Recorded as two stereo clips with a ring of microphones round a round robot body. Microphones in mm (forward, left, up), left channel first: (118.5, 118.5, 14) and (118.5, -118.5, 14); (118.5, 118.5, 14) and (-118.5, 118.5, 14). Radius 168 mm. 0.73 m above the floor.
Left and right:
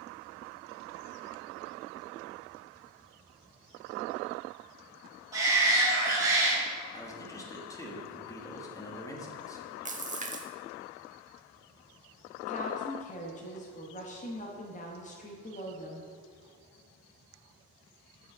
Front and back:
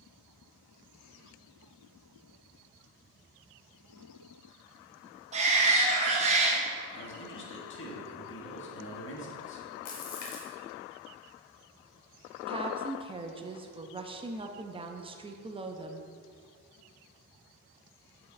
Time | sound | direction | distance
5.3 | a shout | 155° right | 0.7 m
6.9 | a man speaking | 15° left | 1.5 m
9.8 | a splash | 30° right | 0.8 m
12.5 | a woman speaking | 125° left | 0.7 m